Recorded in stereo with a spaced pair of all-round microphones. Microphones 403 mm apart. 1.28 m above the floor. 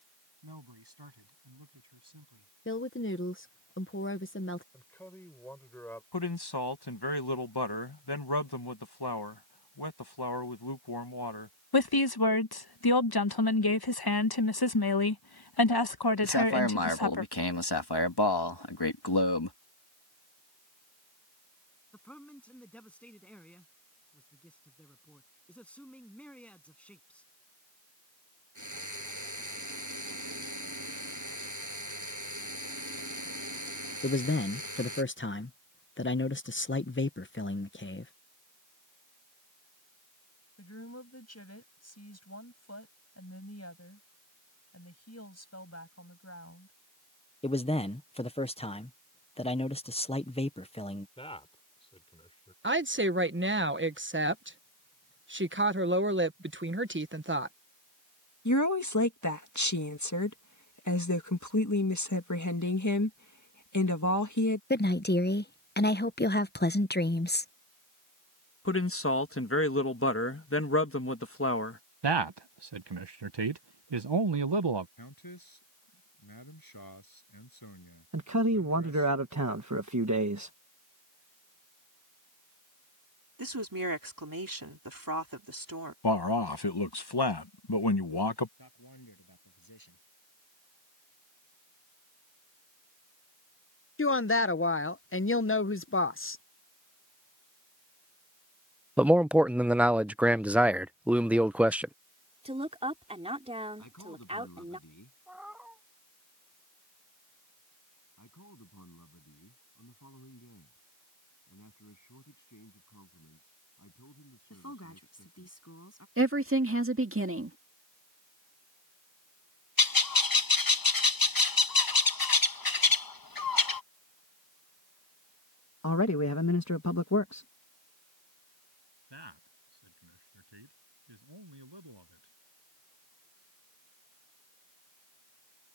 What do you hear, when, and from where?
0.4 s a man speaking: 85° right; by 2.5 s 90° right
2.6 s a woman speaking: 30° left (ahead or behind)
4.7 s a man speaking: 5° left (ahead or behind)
6.1 s a man speaking: 70° left (ahead or behind)
11.7 s a woman speaking: 65° left (ahead or behind)
16.2 s a man speaking: 70° left (ahead or behind)
21.9 s a man speaking: 5° left (ahead or behind)
28.6 s a drill: 45° right (ahead or behind)
34.0 s a man speaking: 30° left (ahead or behind)
40.6 s a woman speaking: 40° left (ahead or behind)
47.4 s a man speaking: 15° left (ahead or behind)
51.2 s a man speaking: 15° left (ahead or behind)
52.6 s a woman speaking: 30° right (ahead or behind)
58.5 s a woman speaking: 45° left (ahead or behind)
64.7 s a woman speaking: 25° left (ahead or behind)
68.7 s a man speaking: 35° left (ahead or behind)
72.0 s a man speaking: 85° right
75.0 s a man speaking: 60° left (ahead or behind)
78.1 s a man speaking: 45° right (ahead or behind)
83.4 s a woman speaking: 55° right (ahead or behind)
86.0 s a man speaking: 70° left (ahead or behind)
88.6 s a man speaking: 60° left (ahead or behind)
94.0 s a woman speaking: 30° left (ahead or behind)
99.0 s a man speaking: 5° right (ahead or behind)
102.5 s a woman speaking: 15° right (ahead or behind)
103.8 s a man speaking: 50° left (ahead or behind)
105.3 s a cat meowing: centre (ahead or behind)
108.2 s a man speaking: 45° left (ahead or behind)
114.5 s a woman speaking: 40° left (ahead or behind)
116.2 s a woman speaking: 30° right (ahead or behind)
119.8 s a bird: 60° left (ahead or behind)
125.8 s a man speaking: 40° left (ahead or behind)
129.1 s a man speaking: 90° right